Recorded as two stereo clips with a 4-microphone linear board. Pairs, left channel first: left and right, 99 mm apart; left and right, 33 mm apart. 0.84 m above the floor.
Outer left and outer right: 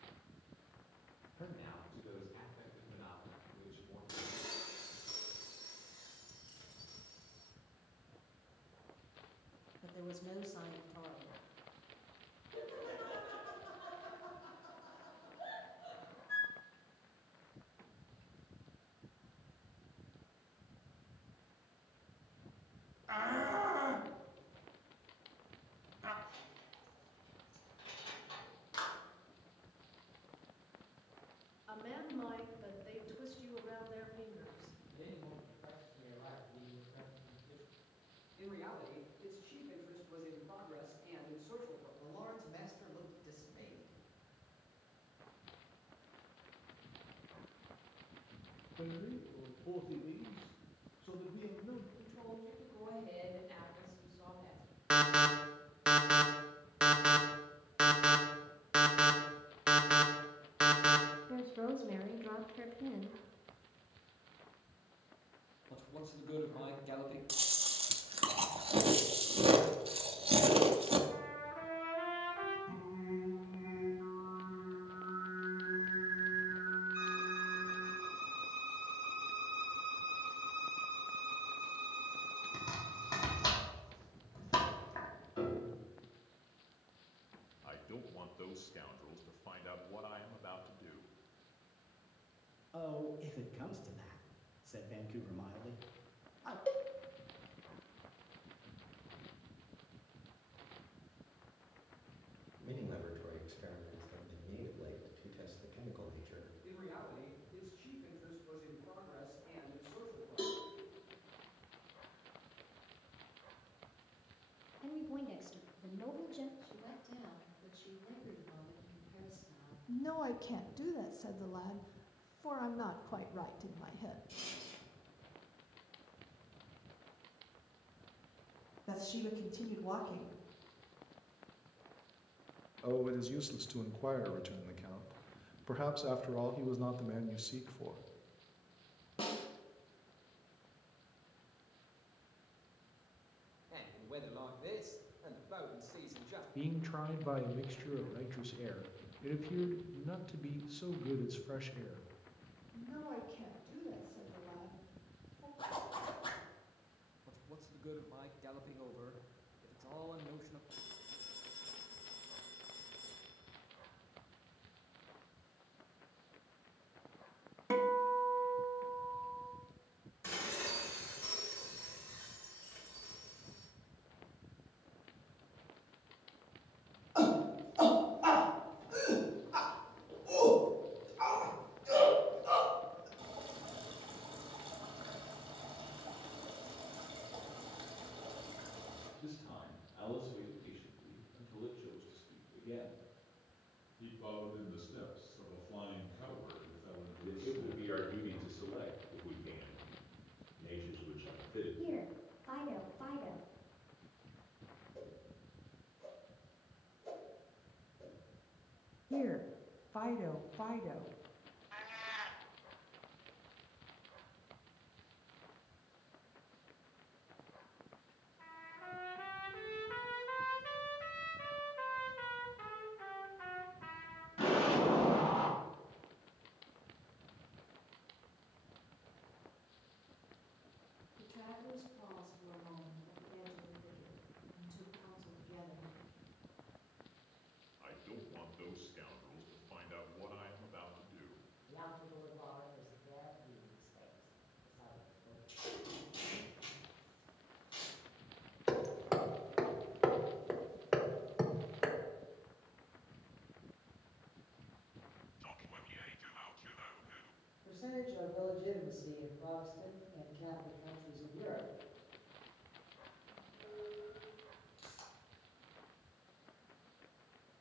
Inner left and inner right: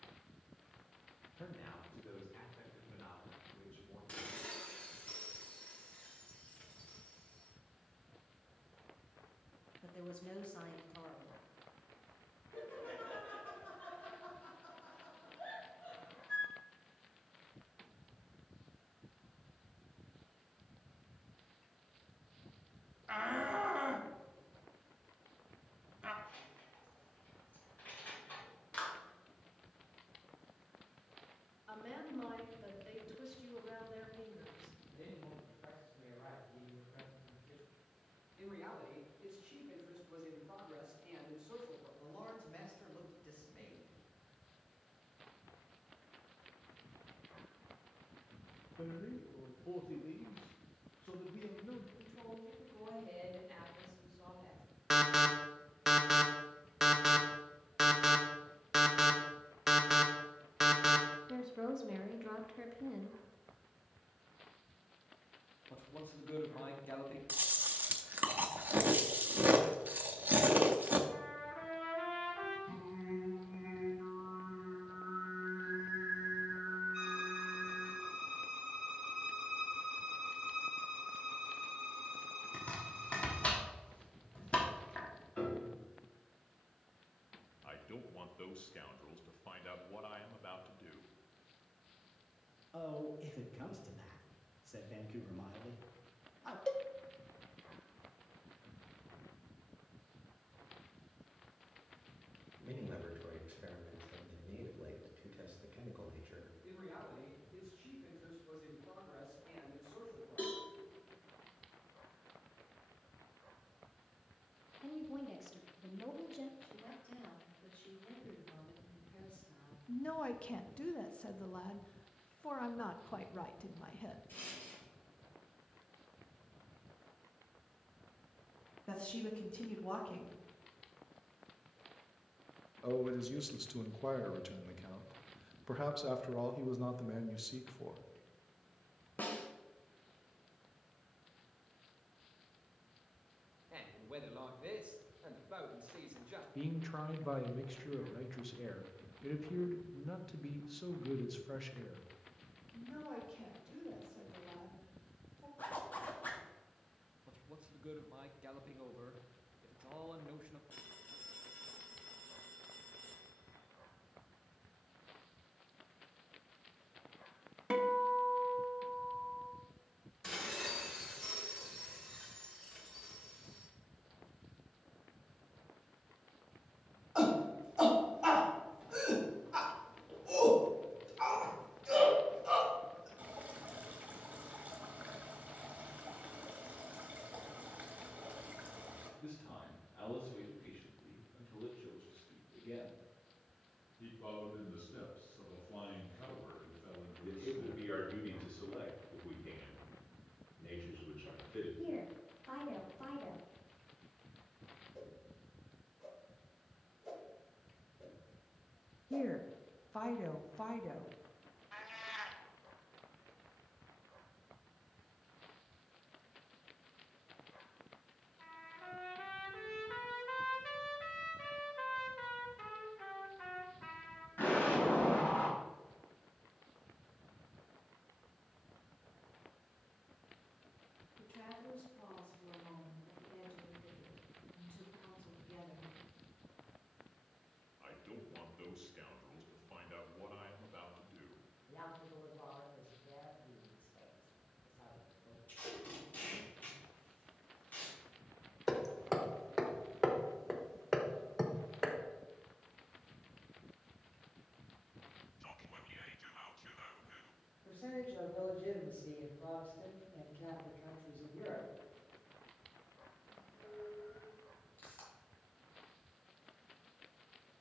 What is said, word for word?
Turn now to those affective phenomena which one But there was no sign of horror. A man might, but they twist you around their fingers. At any moment, the crisis may arrive, leaving your friends in the kitchen. In reality, its chief interest was in progress and social progress. Lallard's master looked dismayed. Thirty or forty leagues, so that we have no... We told you to go ahead and act as you saw best. Nurse Rosemary dropped her pen. But what's the good of my doubting? I don't want those scoundrels to find out what I am about to do. Oh, if it comes to that, said Vancouver mildly. I... Many laboratory experiments have been made of late to test the chemical nature. In reality, its chief interest was in progress and social progress. Henry Poindexter, the noble gent... She got down, but she lingered a moment in parasmile. No, I can't do that, said the lad, for I'm not quite right in my head. Bathsheba continued walking. Oh, it is useless to inquire, returned the Count. Perhaps, after all, he was not the man you seek for. And in weather like this, and the boating season just... Being tried by a mixture of nitrous air, it appeared not to be so good as fresh air. No, I can't do that, said the lad. For... But what's the good of my galloping over, if it's all a notion of... This time, Alice waited patiently until it chose to speak again. He followed in the steps of a flying cowbird who fell into a snare. It will be our duty to select, if we can, natures which are fitted. Here, Fido, Fido. Here, Fido, Fido. The travelers paused for a moment at the edge of the thicket and took counsel together. I don't want those scoundrels to find out what I am about to do. L'Oncle de Lalard is very discreet. Besides, percentage of illegitimacy in Protestant and Catholic countries of Europe.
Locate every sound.
1.4 s a man speaking: 40° left (ahead or behind), 0.8 m; by 4.0 s 60° left (ahead or behind), 3.5 m
4.1 s dishes clattering: 40° left (ahead or behind), 1.1 m
9.8 s a woman speaking: 40° left (ahead or behind), 1.2 m
12.5 s laughter: 60° left (ahead or behind), 2.5 m
16.3 s a flute: 25° left (ahead or behind), 2.5 m
23.1 s a shout: 35° right (ahead or behind), 1.0 m
26.2 s keys jangling: 65° left (ahead or behind), 3 m
28.7 s a clap: 45° left (ahead or behind), 1.8 m
31.7 s a woman speaking: centre (ahead or behind), 2 m
34.9 s a man speaking: 75° left (ahead or behind), 2 m
38.4 s a man speaking: 20° right (ahead or behind), 3 m
42.0 s a man speaking: 40° left (ahead or behind), 2.5 m
48.8 s a man speaking: 60° left (ahead or behind), 0.7 m
52.0 s a woman speaking: centre (ahead or behind), 2.5 m
54.9 s an alarm: 10° right (ahead or behind), 0.7 m
61.3 s a woman speaking: 15° right (ahead or behind), 0.9 m
65.7 s a man speaking: 75° left (ahead or behind), 1.2 m
67.3 s chewing: 70° right (ahead or behind), 0.5 m
71.1 s a trumpet: 10° left (ahead or behind), 1.5 m
72.7 s singing: 35° right (ahead or behind), 2 m
76.9 s a violin: 20° right (ahead or behind), 3.5 m
82.5 s chopping: 40° left (ahead or behind), 1.3 m
85.4 s a piano: 50° left (ahead or behind), 1.8 m
87.6 s a man speaking: 35° left (ahead or behind), 0.7 m
92.7 s a man speaking: centre (ahead or behind), 1.2 m
96.7 s a cowbell: 15° left (ahead or behind), 0.5 m
102.6 s a man speaking: 40° right (ahead or behind), 1.1 m
106.6 s a man speaking: centre (ahead or behind), 2.5 m
110.4 s a cowbell: 65° left (ahead or behind), 3.5 m
114.8 s a woman speaking: 5° left (ahead or behind), 1.3 m
116.6 s a woman speaking: 40° left (ahead or behind), 3 m
119.9 s a woman speaking: 40° left (ahead or behind), 0.5 m
124.3 s a rattle: 80° left, 3 m
128.9 s a woman speaking: 35° left (ahead or behind), 1.3 m
132.8 s a man speaking: 5° right (ahead or behind), 0.7 m
139.2 s a snare drum: 65° left (ahead or behind), 1.0 m
143.7 s a man speaking: 35° right (ahead or behind), 1.0 m
146.6 s a man speaking: 5° left (ahead or behind), 0.7 m
152.7 s a woman speaking: 15° right (ahead or behind), 3 m
155.6 s a zipper: 55° left (ahead or behind), 1.0 m
157.3 s a man speaking: 35° right (ahead or behind), 0.7 m
160.7 s a phone ringing: 55° left (ahead or behind), 3 m
167.7 s a guitar: 30° right (ahead or behind), 0.7 m
170.2 s dishes clattering: 25° left (ahead or behind), 2.5 m
177.2 s a shout: 20° right (ahead or behind), 3 m
183.2 s dripping: 55° right (ahead or behind), 1.2 m
189.2 s a man speaking: 70° left (ahead or behind), 2.5 m
194.0 s a man speaking: 60° left (ahead or behind), 1.8 m
197.2 s a man speaking: 35° left (ahead or behind), 3.5 m
201.8 s a woman speaking: centre (ahead or behind), 1.7 m
204.9 s a whoosh: centre (ahead or behind), 1.9 m
209.1 s a woman speaking: 20° left (ahead or behind), 0.8 m
211.7 s a cat meowing: 5° right (ahead or behind), 0.8 m
218.4 s a trumpet: 20° left (ahead or behind), 1.5 m
224.4 s an explosion: 85° left, 2.5 m
231.2 s a woman speaking: 45° left (ahead or behind), 1.8 m
237.8 s a man speaking: 15° right (ahead or behind), 1.2 m
241.7 s a woman speaking: 50° left (ahead or behind), 1.4 m
245.5 s tape being pulled: 55° left (ahead or behind), 1.7 m
248.7 s hammering: centre (ahead or behind), 0.9 m
255.4 s whispering: 10° left (ahead or behind), 0.5 m
257.6 s a man speaking: 60° left (ahead or behind), 4 m
263.2 s a squeak: 65° left (ahead or behind), 3.5 m
264.8 s a pop: 75° left (ahead or behind), 2.5 m